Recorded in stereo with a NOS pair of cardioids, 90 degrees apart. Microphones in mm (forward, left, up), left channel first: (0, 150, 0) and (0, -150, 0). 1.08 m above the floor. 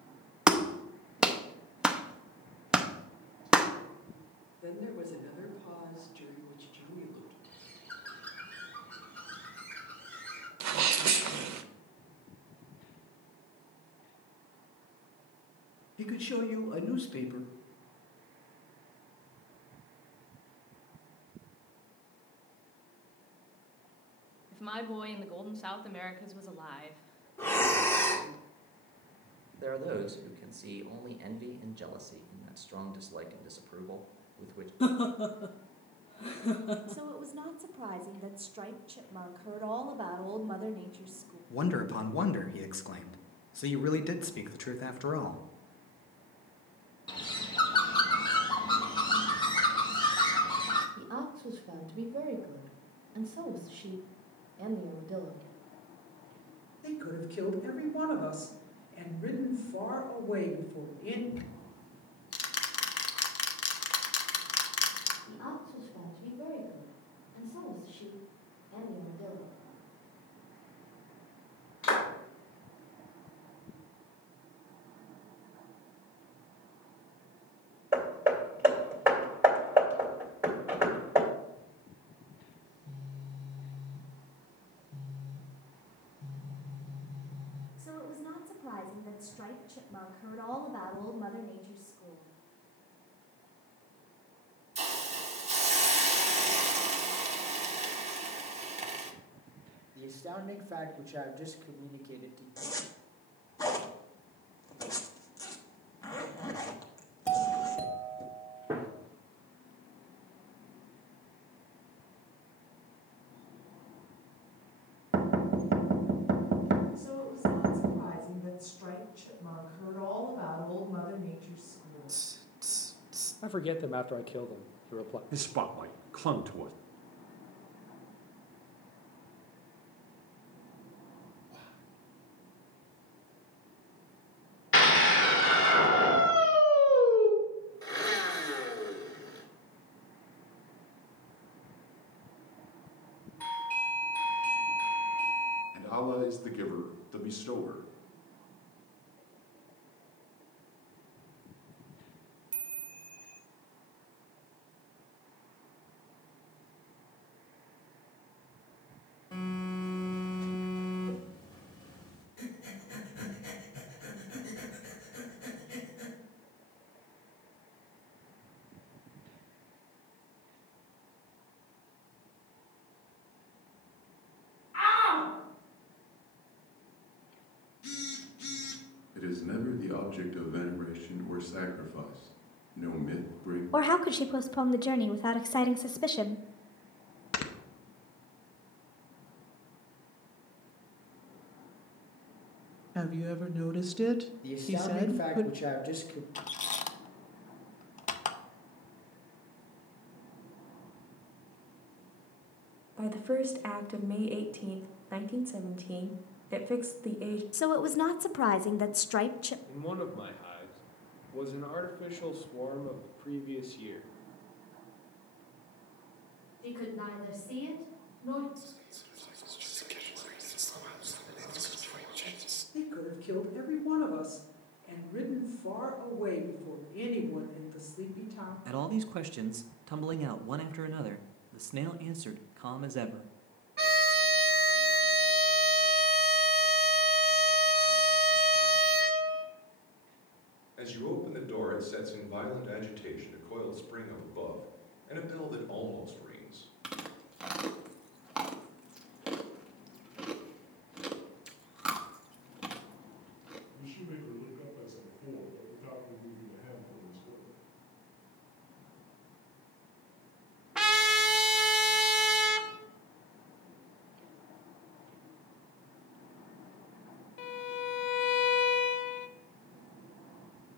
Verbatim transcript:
Then there was another pause during which Julia looked. He could show you a newspaper. If my boy in the Golden South Americas was alive. There are those who can see only envy and jealousy in that strong dislike and disapproval with which... So it was not surprising that Striped Chipmunk heard all about Old Mother Nature's school. Wonder upon wonder, he exclaimed. So you really did speak the truth after all. The ox was found to be very good, and so was the sheep and the armadillo. They could have killed every one of us and ridden far away before in. The ox was found to be very good, and so was the sheep and the armadillo. So it was not surprising that Striped Chipmunk heard all about Old Mother Nature's school. The astounding fact which I have just communicated to you. Striped Chipmunk heard all about Old Mother Nature's school. Tss, tss, tss. I forget them after I kill them, he replied. His spotlight clung to us. And Allah is the giver, the bestower. It is never the object of veneration or sacrifice. No myth break. Or how could she postpone the journey without exciting suspicion? Have you ever noticed it? The astounding fact but which I have just... By the first act of May eighteenth, nineteen seventeen, it fixed the age. So it was not surprising that Striped Chip... In one of my hives was an artificial swarm of the previous year. You could neither see it, nor... They could have killed every one of us and ridden far away before anyone hit the sleepy town. At all these questions, tumbling out one after another, the snail answered, calm as ever. As you open the door, it sets in violent agitation a coiled spring up above, and a bell that almost rings. The shoemaker looked up as before, but without removing a hand from his work.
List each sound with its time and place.
0.5 s a clap: 5° right, 0.7 m
4.6 s a woman speaking: 65° left, 3.5 m
7.4 s a bird: 5° left, 2 m
10.6 s a sneeze: 70° right, 0.9 m
16.0 s a man speaking: 45° left, 1.5 m
24.5 s a woman speaking: straight ahead, 1.1 m
27.4 s breathing: 10° left, 1.3 m
29.6 s a man speaking: 35° right, 1.1 m
34.8 s laughter: 20° left, 0.7 m
36.9 s a woman speaking: 20° right, 1.1 m
41.5 s a man speaking: 45° left, 1.0 m
47.1 s a bird: 15° left, 1.0 m
51.0 s a woman speaking: 30° right, 1.2 m
56.8 s a woman speaking: 40° left, 2.5 m
61.3 s ticking: 50° left, 1.0 m
65.3 s a woman speaking: 70° left, 3.5 m
71.8 s a clap: 65° left, 3.5 m
77.9 s hammering: 10° right, 2.0 m
82.6 s a phone buzzing: 50° left, 2 m
87.8 s a woman speaking: 15° left, 1.7 m
94.8 s a hiss: 20° right, 1.1 m
100.0 s a man speaking: 10° right, 1.4 m
102.6 s a zipper: 10° left, 1.1 m
107.3 s a doorbell: 5° left, 1.9 m
108.7 s a gunshot: 10° right, 1.6 m
115.1 s knocking: 40° right, 1.2 m
117.0 s a woman speaking: 70° left, 4.5 m
122.1 s a hiss: 10° right, 0.5 m
123.4 s a man speaking: 15° left, 0.6 m
125.3 s a man speaking: 55° right, 0.6 m
131.5 s whispering: 10° right, 2 m
134.7 s a scream: 40° left, 2.5 m
137.8 s a blender: 15° left, 2 m
143.4 s a doorbell: 5° left, 2 m
145.7 s a man speaking: 55° left, 1.7 m
152.5 s a chime: 25° right, 0.7 m
159.3 s a phone buzzing: 15° left, 1.9 m
162.4 s breathing: 70° left, 4 m
174.7 s a shout: 65° left, 4 m
177.8 s a phone buzzing: 70° left, 1.9 m
179.2 s a man speaking: 45° left, 2 m
183.7 s a woman speaking: 15° left, 0.7 m
187.3 s snoring: 60° left, 0.8 m
192.9 s a woman speaking: straight ahead, 0.9 m
194.4 s a man speaking: 30° left, 1.5 m
196.3 s a squeak: 25° left, 0.5 m
203.0 s a woman speaking: 5° right, 1.1 m
207.5 s a woman speaking: 50° left, 0.6 m
209.7 s a man speaking: 20° left, 1.2 m
216.6 s a woman speaking: 70° left, 4 m
218.6 s whispering: 35° right, 0.8 m
222.7 s a woman speaking: 60° left, 3 m
228.7 s a man speaking: 70° right, 0.5 m
233.8 s a violin: 35° right, 1.2 m
240.8 s a man speaking: 45° left, 3 m
246.8 s chewing: 5° right, 1.0 m
253.8 s a man speaking: 65° left, 4.5 m
260.8 s a trumpet: straight ahead, 1.1 m
267.4 s a violin: 40° left, 0.6 m